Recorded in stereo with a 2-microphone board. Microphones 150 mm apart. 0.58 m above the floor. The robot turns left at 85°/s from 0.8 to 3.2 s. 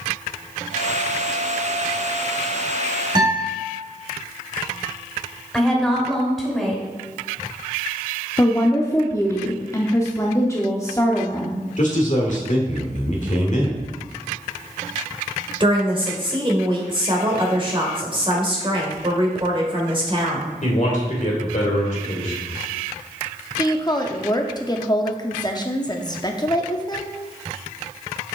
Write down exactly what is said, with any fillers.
I had not long to wait. Her wonderful beauty and her splendid jewels startled them. Just as I was thinking of them, we came in. During the succeeding week, several other shots of some strength were reported from this town. He wanted to get a better education. Do you call it work to get hold of concessions and speculate with them?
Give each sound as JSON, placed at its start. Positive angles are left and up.
{"t": 3.1, "sound": "a guitar", "side_deg": -30, "distance_m": 2.0}
{"t": 5.5, "sound": "a woman speaking", "side_deg": 0, "distance_m": 2.5}
{"t": 8.4, "sound": "a woman speaking", "side_deg": 20, "distance_m": 0.8}
{"t": 11.8, "sound": "a man speaking", "side_deg": 55, "distance_m": 1.7}
{"t": 15.6, "sound": "a woman speaking", "side_deg": -35, "distance_m": 1.9}
{"t": 20.6, "sound": "a man speaking", "side_deg": 55, "distance_m": 2.5}
{"t": 23.6, "sound": "a woman speaking", "side_deg": 30, "distance_m": 0.7}